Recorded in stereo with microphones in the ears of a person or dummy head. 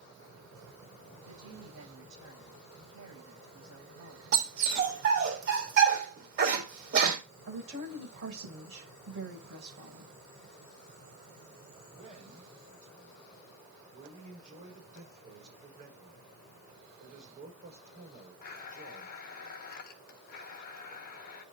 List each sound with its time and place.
1.2 s a woman speaking: 85° right, 8 m
4.3 s a dog barking: 60° right (ahead or behind), 2.5 m
7.5 s a woman speaking: 65° right (ahead or behind), 7 m
11.9 s a man speaking: 45° right (ahead or behind), 5 m
18.4 s a blender: 45° left (ahead or behind), 1.4 m